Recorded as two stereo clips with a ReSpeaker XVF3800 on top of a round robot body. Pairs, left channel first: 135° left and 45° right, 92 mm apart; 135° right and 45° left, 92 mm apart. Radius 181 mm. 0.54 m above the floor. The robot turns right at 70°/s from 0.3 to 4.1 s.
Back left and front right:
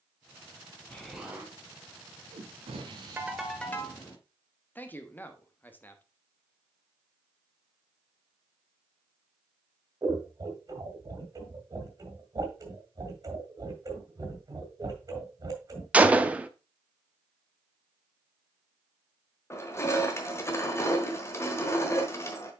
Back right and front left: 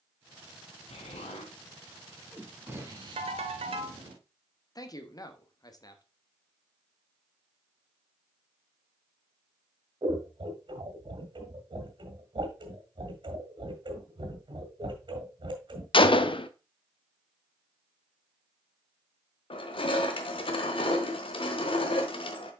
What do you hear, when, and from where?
0.9 s an explosion: 150° right, 1.0 m; by 4.2 s 75° left, 1.0 m
3.2 s a ringtone: 25° left, 0.9 m; by 4.0 s 80° left, 0.9 m
4.8 s a man speaking: 160° right, 1.3 m
10.0 s scissors: 10° left, 1.9 m
15.9 s a gunshot: 120° right, 0.7 m
19.5 s crushing: 165° right, 1.0 m